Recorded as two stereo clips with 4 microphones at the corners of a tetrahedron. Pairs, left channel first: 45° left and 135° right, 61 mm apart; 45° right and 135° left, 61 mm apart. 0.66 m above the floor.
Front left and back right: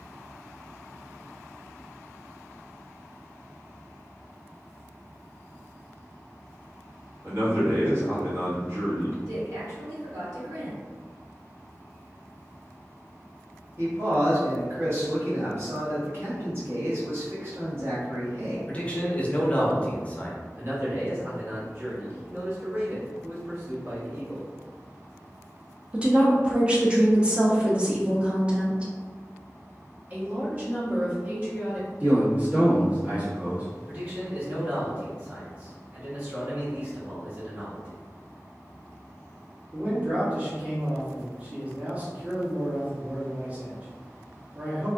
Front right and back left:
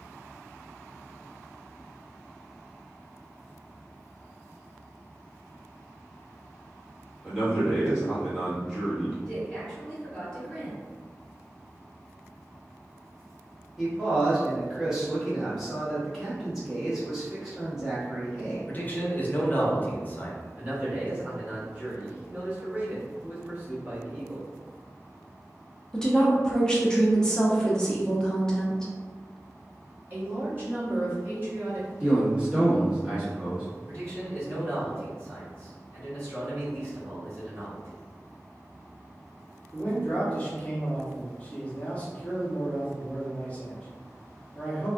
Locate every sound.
7.2 s a man speaking: 145° right, 1.1 m
9.3 s a woman speaking: 125° right, 1.6 m
13.8 s a man speaking: 145° right, 1.2 m
18.7 s a man speaking: 10° right, 0.6 m
20.6 s a man speaking: 170° right, 1.1 m
25.9 s a woman speaking: 105° right, 0.6 m
30.1 s a woman speaking: straight behind, 1.3 m
32.0 s a man speaking: 170° right, 1.4 m
33.9 s a man speaking: 165° left, 1.6 m
39.7 s a man speaking: 90° right, 0.8 m